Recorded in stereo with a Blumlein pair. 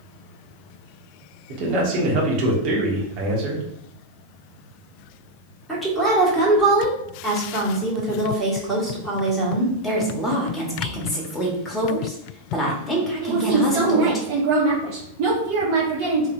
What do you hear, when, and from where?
1.5 s a man speaking: 40° right, 1.4 m
5.7 s a woman speaking: straight ahead, 1.8 m
9.8 s a woman speaking: 15° left, 1.4 m
13.2 s a woman speaking: 50° right, 1.2 m